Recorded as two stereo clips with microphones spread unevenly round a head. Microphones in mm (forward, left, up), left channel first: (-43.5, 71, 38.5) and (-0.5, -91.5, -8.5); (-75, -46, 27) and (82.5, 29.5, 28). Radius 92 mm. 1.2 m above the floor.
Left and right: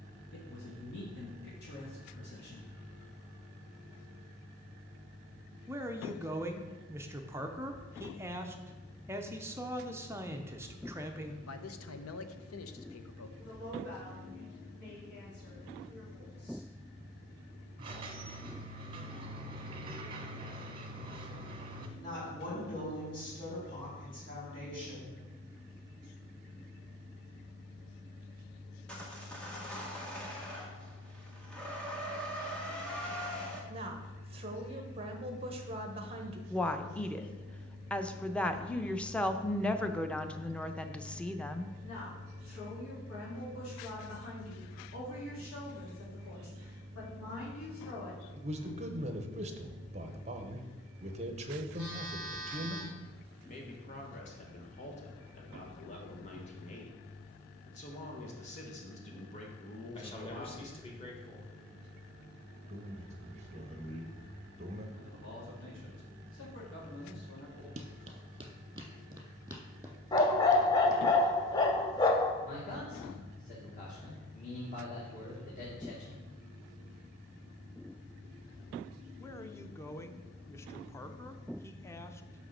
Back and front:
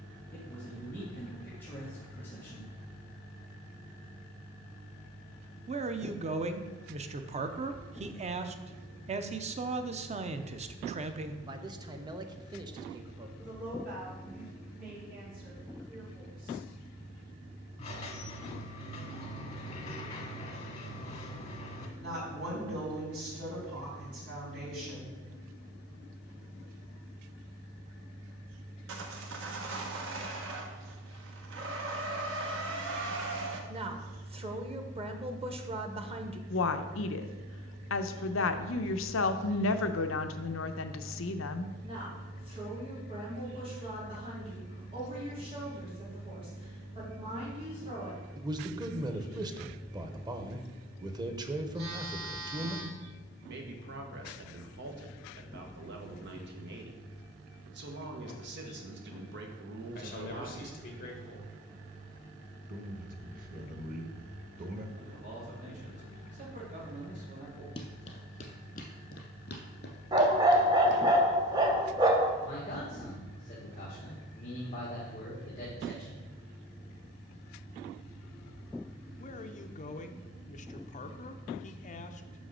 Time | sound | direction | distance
0.3 | a man speaking | 130° left | 1.6 m
5.7 | a man speaking | 15° right | 0.7 m
11.4 | a man speaking | 95° left | 0.7 m
13.4 | a woman speaking | 65° left | 3.5 m
17.8 | a squeak | 135° right | 1.2 m
22.0 | a woman speaking | 55° left | 4.5 m
28.9 | sawing | 20° left | 1.1 m
33.7 | a woman speaking | 30° right | 1.0 m
36.5 | a woman speaking | 175° right | 0.6 m
41.8 | a woman speaking | 85° left | 3.5 m
48.4 | a man speaking | 40° right | 0.8 m
51.8 | a phone buzzing | 25° left | 2.5 m
53.5 | a man speaking | 50° left | 1.4 m
60.0 | a man speaking | 165° left | 1.8 m
62.7 | a man speaking | 20° right | 1.3 m
65.0 | a man speaking | 75° left | 2 m
67.8 | running footsteps | 120° right | 1.3 m
70.1 | a dog barking | 85° left | 0.7 m
72.4 | a man speaking | 155° left | 1.6 m
79.2 | a man speaking | 170° right | 0.7 m